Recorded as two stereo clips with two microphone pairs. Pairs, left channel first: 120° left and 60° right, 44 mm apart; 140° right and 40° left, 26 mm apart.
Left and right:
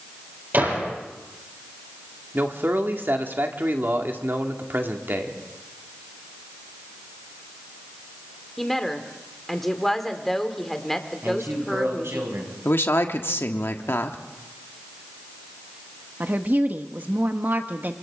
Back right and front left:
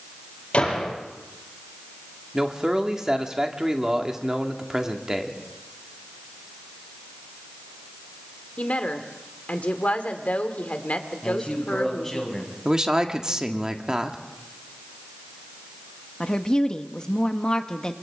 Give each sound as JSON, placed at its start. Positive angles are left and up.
{"t": 0.5, "sound": "a gunshot", "azimuth_deg": -100, "distance_m": 9.5}
{"t": 2.3, "sound": "a man speaking", "azimuth_deg": -25, "distance_m": 2.0}
{"t": 8.6, "sound": "a woman speaking", "azimuth_deg": -155, "distance_m": 2.0}
{"t": 11.2, "sound": "a man speaking", "azimuth_deg": -70, "distance_m": 6.0}
{"t": 12.7, "sound": "a woman speaking", "azimuth_deg": 100, "distance_m": 1.3}
{"t": 16.2, "sound": "a woman speaking", "azimuth_deg": -90, "distance_m": 1.3}